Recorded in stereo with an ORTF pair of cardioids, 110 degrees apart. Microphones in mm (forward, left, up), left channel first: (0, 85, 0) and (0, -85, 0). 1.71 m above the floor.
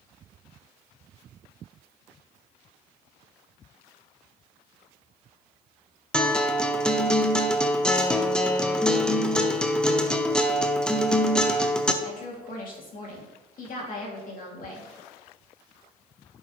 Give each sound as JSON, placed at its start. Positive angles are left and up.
{"t": 6.1, "sound": "a guitar", "azimuth_deg": 5, "distance_m": 0.8}
{"t": 12.0, "sound": "a woman speaking", "azimuth_deg": 55, "distance_m": 2.5}